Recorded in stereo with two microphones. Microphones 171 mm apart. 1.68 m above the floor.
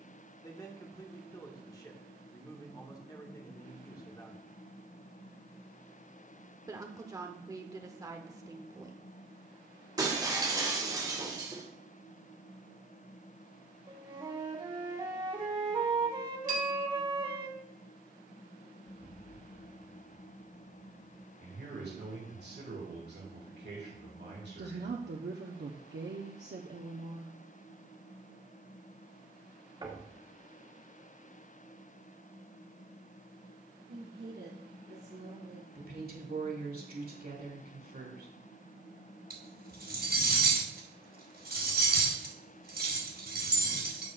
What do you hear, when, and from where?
0.4 s a man speaking: 20° left (ahead or behind), 1.6 m
6.7 s a woman speaking: 20° right (ahead or behind), 0.8 m
10.0 s breaking glass: 20° right (ahead or behind), 3 m
13.9 s a flute: 30° right (ahead or behind), 1.4 m
16.5 s a bell: 50° right (ahead or behind), 4 m
18.9 s an explosion: 40° right (ahead or behind), 1.2 m
21.4 s a man speaking: 70° right (ahead or behind), 2 m
24.6 s a woman speaking: 70° right (ahead or behind), 0.8 m
29.8 s knocking: 25° right (ahead or behind), 1.9 m
33.9 s a woman speaking: 80° right, 4.5 m
35.8 s a woman speaking: 60° right (ahead or behind), 2 m
39.3 s cutlery clinking: 75° right (ahead or behind), 4 m